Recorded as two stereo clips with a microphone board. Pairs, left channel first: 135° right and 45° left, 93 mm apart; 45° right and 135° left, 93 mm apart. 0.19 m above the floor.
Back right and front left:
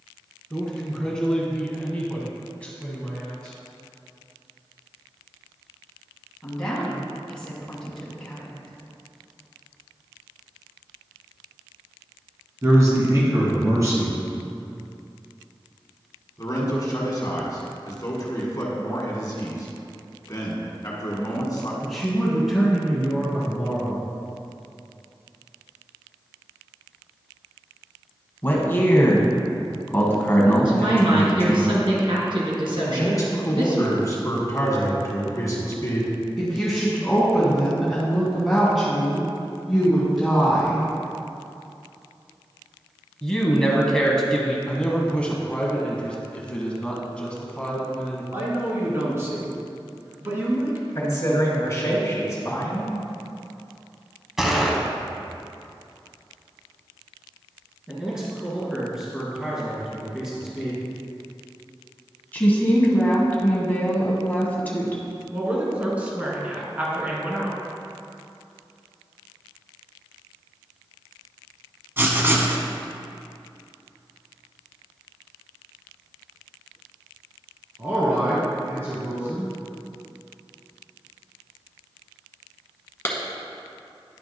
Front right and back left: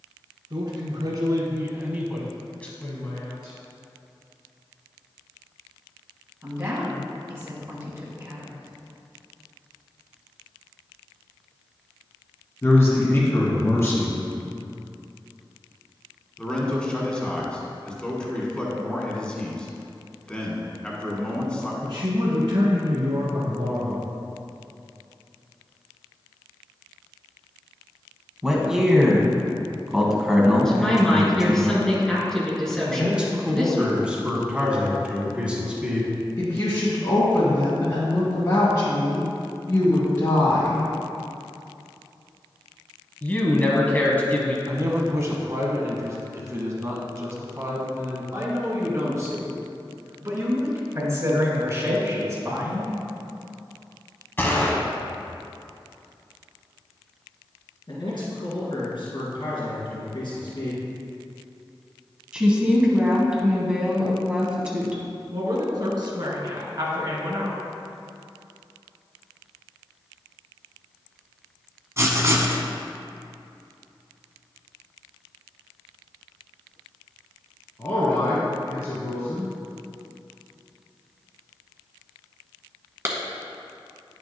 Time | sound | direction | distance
0.5 | a man speaking | 140° left | 1.9 m
6.4 | a woman speaking | 150° left | 1.7 m
12.6 | a man speaking | 5° left | 2 m
16.4 | a man speaking | 120° right | 1.5 m
21.8 | a man speaking | 135° left | 1.6 m
28.4 | a man speaking | 150° right | 1.1 m
30.6 | a woman speaking | 40° left | 2 m
32.9 | a man speaking | 155° right | 1.5 m
36.4 | a woman speaking | 45° right | 1.8 m
43.2 | a man speaking | 65° right | 1.1 m
44.7 | a man speaking | 155° left | 1.3 m
48.3 | a man speaking | 95° left | 1.9 m
51.0 | a man speaking | 175° left | 2.5 m
54.4 | a gunshot | 35° right | 0.9 m
57.9 | a man speaking | 40° right | 2 m
62.3 | a woman speaking | 170° right | 1.0 m
65.3 | a woman speaking | 115° left | 1.7 m
72.0 | writing | 100° left | 0.7 m
77.8 | a man speaking | 5° right | 1.5 m
83.0 | a clap | 175° left | 1.1 m